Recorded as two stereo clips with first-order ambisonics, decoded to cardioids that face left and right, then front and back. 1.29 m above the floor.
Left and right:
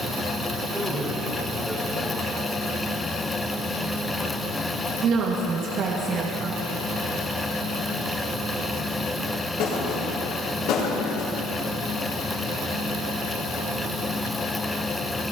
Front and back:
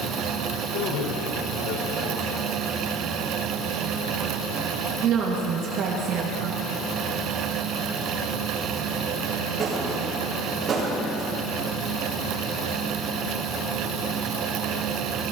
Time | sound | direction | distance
0.7 | a man speaking | 10° right | 5 m
5.0 | a woman speaking | 140° right | 1.6 m
9.6 | a thud | 110° left | 6.5 m